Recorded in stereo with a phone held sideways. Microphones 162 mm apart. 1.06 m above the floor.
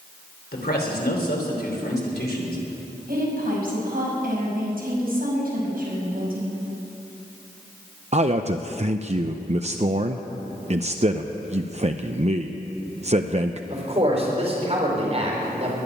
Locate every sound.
0.5 s a man speaking: 85° left, 3.5 m
3.1 s a woman speaking: 70° right (ahead or behind), 6 m
8.1 s a man speaking: 45° right (ahead or behind), 0.5 m
13.7 s a man speaking: 40° right (ahead or behind), 4 m